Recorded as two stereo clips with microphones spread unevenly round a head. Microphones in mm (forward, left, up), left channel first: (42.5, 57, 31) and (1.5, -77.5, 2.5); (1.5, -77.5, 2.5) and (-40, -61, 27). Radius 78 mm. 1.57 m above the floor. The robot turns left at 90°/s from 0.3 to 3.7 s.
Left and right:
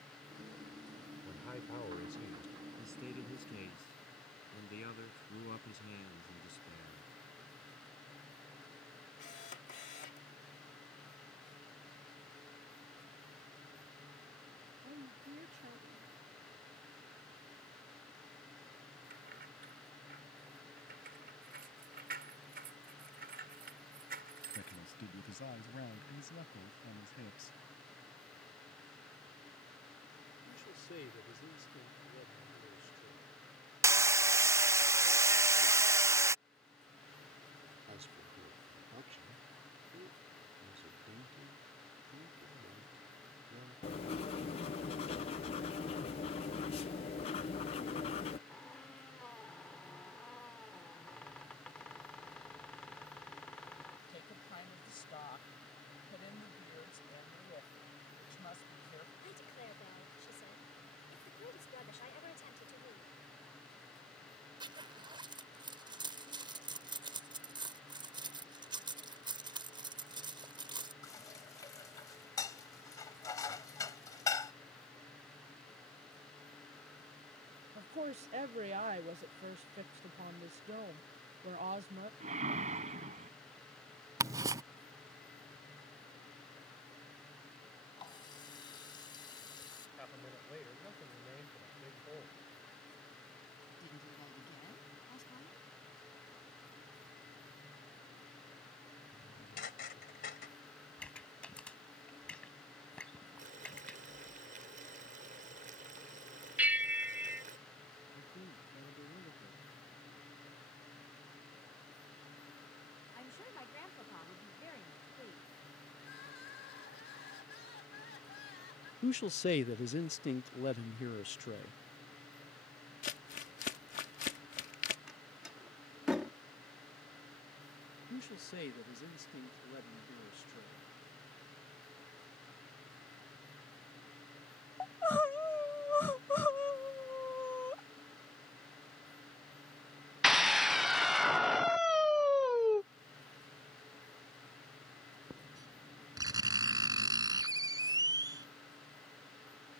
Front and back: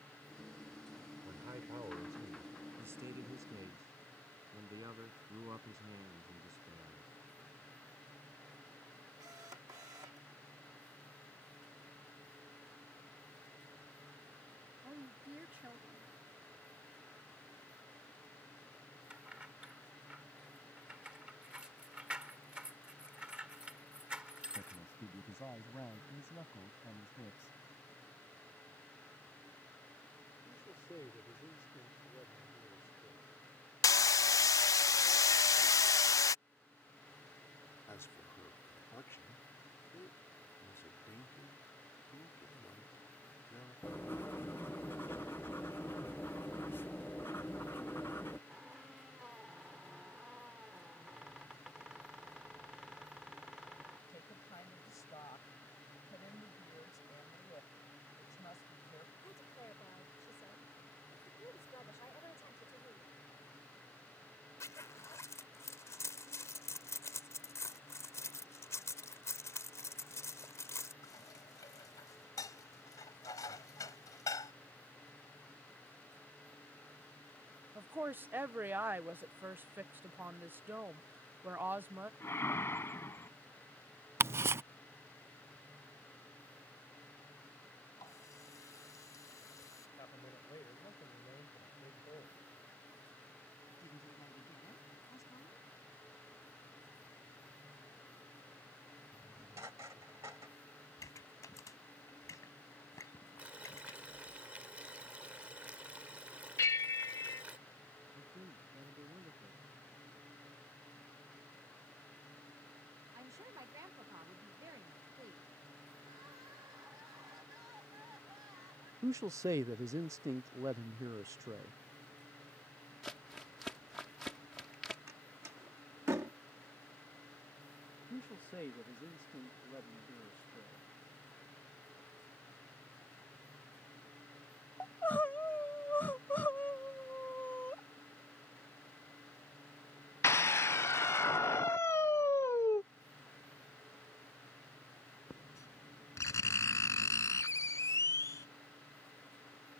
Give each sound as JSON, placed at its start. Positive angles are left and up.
{"t": 1.2, "sound": "a man speaking", "azimuth_deg": 175}
{"t": 2.8, "sound": "a man speaking", "azimuth_deg": -170}
{"t": 9.2, "sound": "a camera shutter", "azimuth_deg": 120}
{"t": 14.8, "sound": "a woman speaking", "azimuth_deg": -155}
{"t": 19.1, "sound": "keys jangling", "azimuth_deg": -145}
{"t": 24.6, "sound": "a man speaking", "azimuth_deg": 50}
{"t": 30.4, "sound": "a man speaking", "azimuth_deg": 50}
{"t": 33.8, "sound": "hammering", "azimuth_deg": -30}
{"t": 37.9, "sound": "a man speaking", "azimuth_deg": -60}
{"t": 43.8, "sound": "writing", "azimuth_deg": 65}
{"t": 48.5, "sound": "a squeak", "azimuth_deg": 140}
{"t": 54.1, "sound": "a woman speaking", "azimuth_deg": 20}
{"t": 59.2, "sound": "a woman speaking", "azimuth_deg": 35}
{"t": 64.6, "sound": "a zipper", "azimuth_deg": -45}
{"t": 71.0, "sound": "dishes clattering", "azimuth_deg": 10}
{"t": 77.8, "sound": "a woman speaking", "azimuth_deg": -155}
{"t": 82.2, "sound": "a whoosh", "azimuth_deg": -65}
{"t": 84.2, "sound": "ticking", "azimuth_deg": 180}
{"t": 88.0, "sound": "a running tap", "azimuth_deg": 15}
{"t": 90.0, "sound": "a man speaking", "azimuth_deg": -10}
{"t": 93.8, "sound": "a woman speaking", "azimuth_deg": 10}
{"t": 99.1, "sound": "dishes clattering", "azimuth_deg": 110}
{"t": 101.0, "sound": "a pop", "azimuth_deg": -10}
{"t": 103.4, "sound": "boiling", "azimuth_deg": -155}
{"t": 106.6, "sound": "a bell", "azimuth_deg": -15}
{"t": 108.1, "sound": "a man speaking", "azimuth_deg": 130}
{"t": 113.1, "sound": "a woman speaking", "azimuth_deg": 150}
{"t": 116.0, "sound": "crying", "azimuth_deg": 100}
{"t": 119.0, "sound": "a man speaking", "azimuth_deg": 120}
{"t": 123.0, "sound": "crumpling", "azimuth_deg": 85}
{"t": 125.1, "sound": "a door slam", "azimuth_deg": 165}
{"t": 128.1, "sound": "a man speaking", "azimuth_deg": 60}
{"t": 134.8, "sound": "crying", "azimuth_deg": 75}
{"t": 140.2, "sound": "a scream", "azimuth_deg": -20}
{"t": 145.3, "sound": "writing", "azimuth_deg": -40}